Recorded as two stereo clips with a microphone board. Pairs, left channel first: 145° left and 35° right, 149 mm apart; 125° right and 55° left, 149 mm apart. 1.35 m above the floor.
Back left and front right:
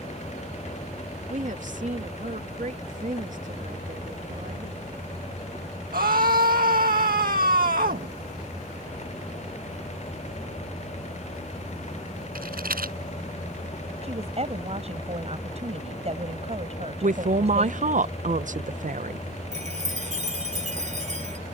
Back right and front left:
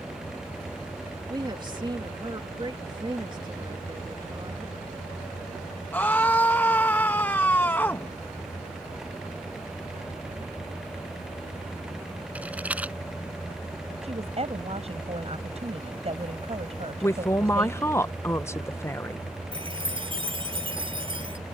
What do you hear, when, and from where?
1.3 s a woman speaking: 5° right
5.9 s a scream: 50° right
12.3 s a rattle: 25° right
14.0 s a woman speaking: 10° left
17.0 s a man speaking: 55° right
19.5 s a chime: straight ahead